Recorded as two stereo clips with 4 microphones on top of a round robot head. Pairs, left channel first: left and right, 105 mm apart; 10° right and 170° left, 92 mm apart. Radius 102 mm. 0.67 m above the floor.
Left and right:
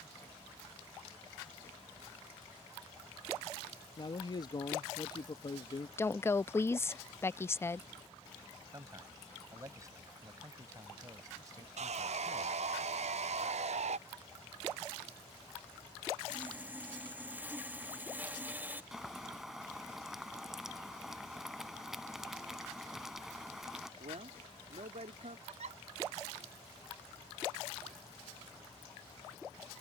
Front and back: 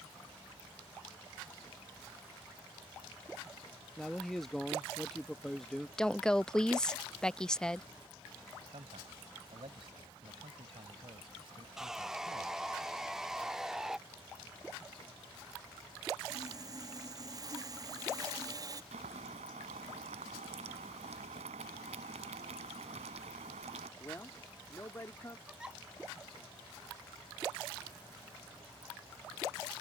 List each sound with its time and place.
4.0 s a man speaking: 75° left
6.0 s a woman speaking: 65° left
8.7 s a man speaking: 150° right
11.8 s sawing: 100° right
16.3 s sawing: 160° right
18.9 s boiling: 175° right
24.0 s a man speaking: 75° right
25.5 s a giggle: 105° right